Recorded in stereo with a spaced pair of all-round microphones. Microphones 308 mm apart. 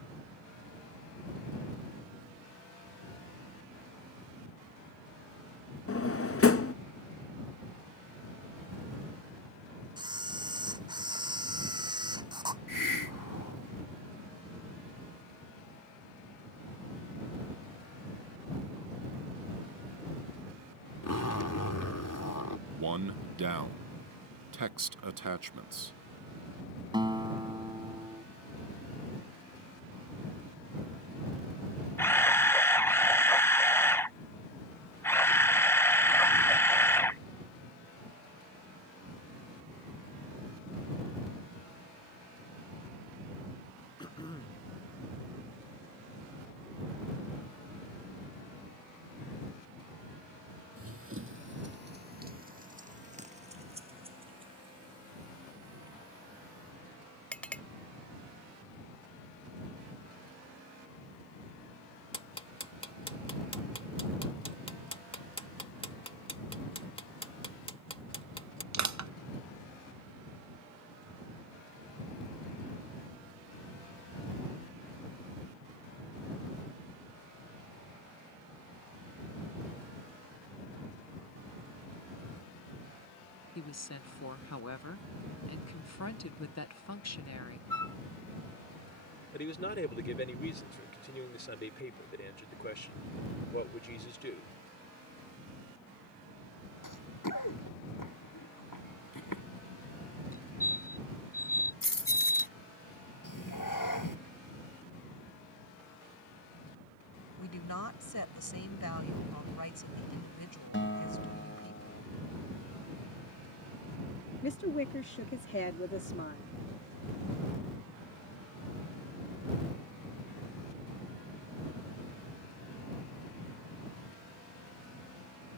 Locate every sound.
5.9 s a drawer: 45° left (ahead or behind)
10.0 s a camera shutter: 15° right (ahead or behind)
12.7 s a hiss: 75° left (ahead or behind)
21.0 s a zipper: 70° left (ahead or behind)
22.7 s a man speaking: 80° right
26.9 s a guitar: 15° right (ahead or behind)
32.0 s a camera shutter: 5° left (ahead or behind)
44.0 s throat clearing: 15° left (ahead or behind)
50.8 s running footsteps: 45° right (ahead or behind); by 56.8 s 10° right (ahead or behind)
57.3 s a clink: 5° left (ahead or behind)
62.1 s ticking: 15° left (ahead or behind)
68.7 s crushing: 60° right (ahead or behind)
83.5 s a woman speaking: 50° left (ahead or behind)
87.7 s a flute: 85° left
89.3 s a man speaking: 30° left (ahead or behind)
96.8 s running footsteps: 75° left (ahead or behind); by 99.4 s 80° left
100.3 s a fire alarm: 25° left (ahead or behind)
101.8 s keys jangling: 80° left
103.2 s a cat meowing: 75° left (ahead or behind)
107.4 s a woman speaking: 85° left
110.7 s a guitar: 35° left (ahead or behind)
114.4 s a woman speaking: 35° left (ahead or behind)